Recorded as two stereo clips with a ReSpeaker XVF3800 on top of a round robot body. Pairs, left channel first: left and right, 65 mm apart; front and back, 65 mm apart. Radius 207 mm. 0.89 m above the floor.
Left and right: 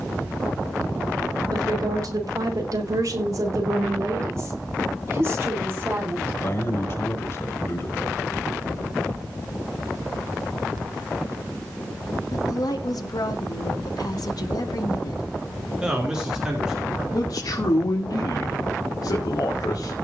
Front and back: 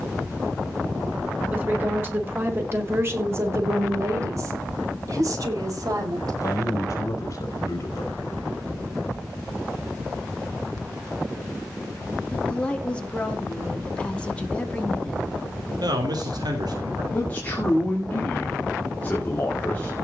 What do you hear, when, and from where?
1.5 s a woman speaking: 115° right, 4 m; by 6.3 s 150° right, 4.5 m
6.4 s a man speaking: 40° left, 4.5 m
12.3 s a woman speaking: 75° left, 2.5 m
15.8 s a man speaking: 170° right, 3 m
17.1 s a man speaking: 65° left, 2.5 m